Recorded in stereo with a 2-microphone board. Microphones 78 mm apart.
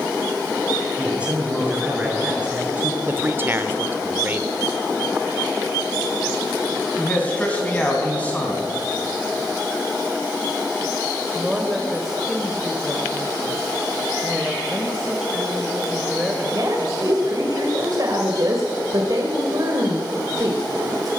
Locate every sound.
1.0 s a man speaking: 15° right (ahead or behind), 5 m
3.1 s a man speaking: 25° right (ahead or behind), 0.8 m
7.0 s a man speaking: 15° left (ahead or behind), 3 m
11.3 s a woman speaking: 5° right (ahead or behind), 1.3 m
16.5 s a woman speaking: 50° right (ahead or behind), 1.7 m